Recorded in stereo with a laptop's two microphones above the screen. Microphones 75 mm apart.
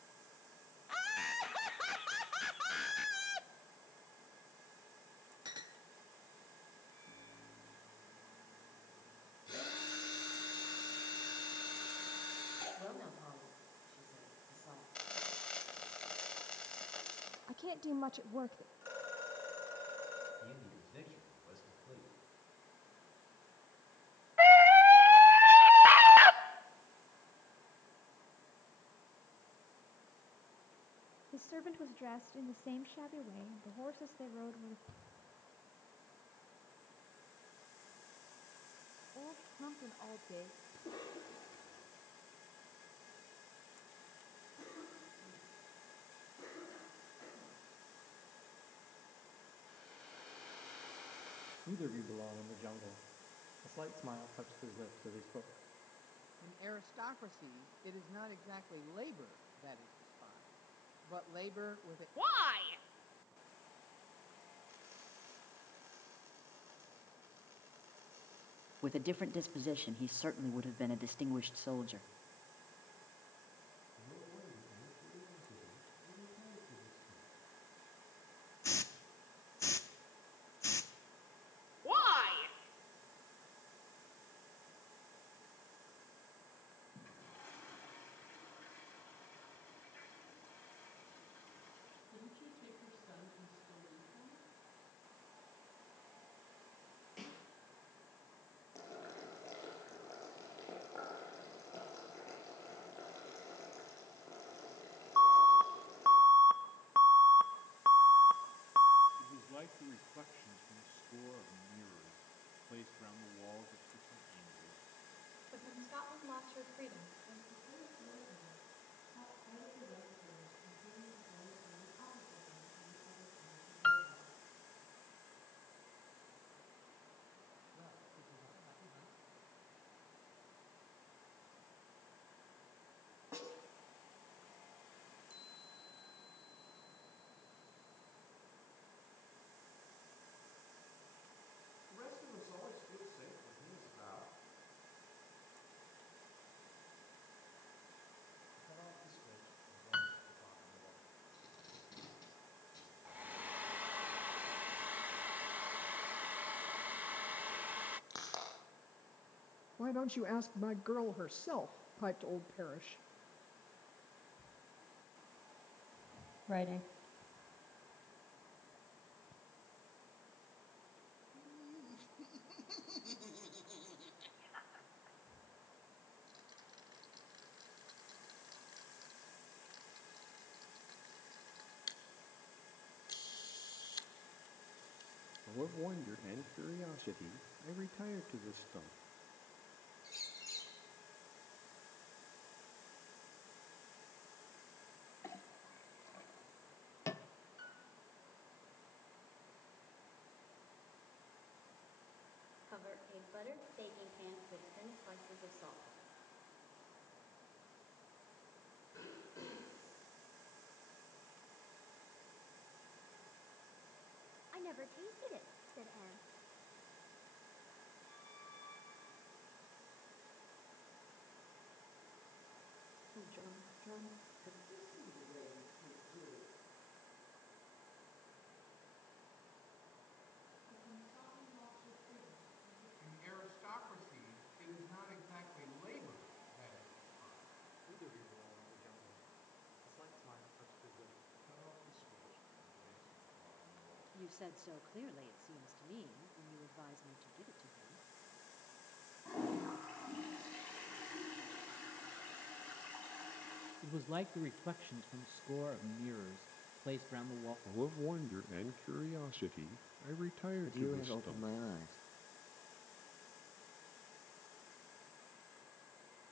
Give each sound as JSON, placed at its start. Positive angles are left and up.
{"t": 0.9, "sound": "laughter", "side_deg": -5, "distance_m": 0.9}
{"t": 5.5, "sound": "a clink", "side_deg": -80, "distance_m": 1.2}
{"t": 6.9, "sound": "a microwave", "side_deg": 50, "distance_m": 10.0}
{"t": 9.5, "sound": "a drill", "side_deg": 85, "distance_m": 9.0}
{"t": 12.8, "sound": "a woman speaking", "side_deg": 15, "distance_m": 5.5}
{"t": 14.9, "sound": "frying", "side_deg": 15, "distance_m": 2.0}
{"t": 17.5, "sound": "a woman speaking", "side_deg": -70, "distance_m": 0.5}
{"t": 18.8, "sound": "a phone ringing", "side_deg": -30, "distance_m": 6.0}
{"t": 20.4, "sound": "a man speaking", "side_deg": 0, "distance_m": 5.0}
{"t": 24.4, "sound": "a scream", "side_deg": -30, "distance_m": 0.9}
{"t": 31.3, "sound": "a woman speaking", "side_deg": 30, "distance_m": 0.9}
{"t": 34.9, "sound": "a cupboard door", "side_deg": -55, "distance_m": 7.0}
{"t": 39.1, "sound": "a woman speaking", "side_deg": 50, "distance_m": 1.4}
{"t": 40.8, "sound": "a cough", "side_deg": 75, "distance_m": 2.0}
{"t": 44.6, "sound": "a cough", "side_deg": 60, "distance_m": 10.0}
{"t": 49.6, "sound": "a hair dryer", "side_deg": 10, "distance_m": 7.0}
{"t": 51.7, "sound": "a man speaking", "side_deg": -30, "distance_m": 1.3}
{"t": 56.4, "sound": "a man speaking", "side_deg": -70, "distance_m": 0.8}
{"t": 62.2, "sound": "a shout", "side_deg": -30, "distance_m": 0.9}
{"t": 64.7, "sound": "frying", "side_deg": -35, "distance_m": 3.5}
{"t": 68.8, "sound": "a man speaking", "side_deg": -20, "distance_m": 1.3}
{"t": 74.0, "sound": "a man speaking", "side_deg": 40, "distance_m": 6.5}
{"t": 78.6, "sound": "a hiss", "side_deg": 45, "distance_m": 0.8}
{"t": 81.8, "sound": "a shout", "side_deg": -40, "distance_m": 3.5}
{"t": 87.0, "sound": "a toilet flushing", "side_deg": 30, "distance_m": 7.0}
{"t": 92.1, "sound": "a woman speaking", "side_deg": 75, "distance_m": 9.0}
{"t": 97.2, "sound": "a snare drum", "side_deg": 0, "distance_m": 5.5}
{"t": 98.8, "sound": "boiling", "side_deg": 45, "distance_m": 9.0}
{"t": 105.2, "sound": "an alarm", "side_deg": -35, "distance_m": 1.4}
{"t": 109.2, "sound": "a man speaking", "side_deg": 30, "distance_m": 1.8}
{"t": 115.5, "sound": "a woman speaking", "side_deg": -25, "distance_m": 4.0}
{"t": 117.5, "sound": "a woman speaking", "side_deg": 75, "distance_m": 8.0}
{"t": 123.8, "sound": "a piano", "side_deg": 20, "distance_m": 0.8}
{"t": 127.7, "sound": "a man speaking", "side_deg": -45, "distance_m": 6.0}
{"t": 133.3, "sound": "a snare drum", "side_deg": -40, "distance_m": 6.0}
{"t": 135.0, "sound": "a chime", "side_deg": 85, "distance_m": 6.0}
{"t": 141.9, "sound": "a man speaking", "side_deg": 35, "distance_m": 8.0}
{"t": 148.6, "sound": "a man speaking", "side_deg": 70, "distance_m": 4.0}
{"t": 149.9, "sound": "a piano", "side_deg": -15, "distance_m": 1.1}
{"t": 151.3, "sound": "tape being pulled", "side_deg": 65, "distance_m": 9.5}
{"t": 153.1, "sound": "a hair dryer", "side_deg": -25, "distance_m": 0.7}
{"t": 158.1, "sound": "a pop", "side_deg": 60, "distance_m": 7.0}
{"t": 159.8, "sound": "a woman speaking", "side_deg": 15, "distance_m": 0.8}
{"t": 164.4, "sound": "writing", "side_deg": 15, "distance_m": 1.0}
{"t": 171.3, "sound": "laughter", "side_deg": 10, "distance_m": 2.5}
{"t": 175.3, "sound": "ticking", "side_deg": -85, "distance_m": 5.0}
{"t": 181.9, "sound": "a camera shutter", "side_deg": 70, "distance_m": 1.4}
{"t": 185.5, "sound": "a man speaking", "side_deg": -35, "distance_m": 1.4}
{"t": 190.0, "sound": "a bird", "side_deg": 50, "distance_m": 5.0}
{"t": 195.2, "sound": "a clink", "side_deg": 45, "distance_m": 1.1}
{"t": 197.6, "sound": "a piano", "side_deg": -80, "distance_m": 4.0}
{"t": 202.7, "sound": "a woman speaking", "side_deg": -30, "distance_m": 3.5}
{"t": 208.9, "sound": "throat clearing", "side_deg": 50, "distance_m": 4.0}
{"t": 214.5, "sound": "a woman speaking", "side_deg": -30, "distance_m": 0.9}
{"t": 218.1, "sound": "a squeak", "side_deg": 40, "distance_m": 7.5}
{"t": 223.2, "sound": "a man speaking", "side_deg": -30, "distance_m": 2.5}
{"t": 224.7, "sound": "a woman speaking", "side_deg": 55, "distance_m": 8.0}
{"t": 230.7, "sound": "a woman speaking", "side_deg": 35, "distance_m": 8.0}
{"t": 233.0, "sound": "a man speaking", "side_deg": 20, "distance_m": 7.0}
{"t": 237.9, "sound": "a man speaking", "side_deg": 30, "distance_m": 2.5}
{"t": 241.3, "sound": "a man speaking", "side_deg": -10, "distance_m": 7.0}
{"t": 244.1, "sound": "a woman speaking", "side_deg": -15, "distance_m": 1.7}
{"t": 249.2, "sound": "a toilet flushing", "side_deg": 20, "distance_m": 8.0}
{"t": 253.8, "sound": "a man speaking", "side_deg": -25, "distance_m": 0.7}
{"t": 257.6, "sound": "a man speaking", "side_deg": -20, "distance_m": 0.6}
{"t": 260.6, "sound": "a man speaking", "side_deg": 40, "distance_m": 0.7}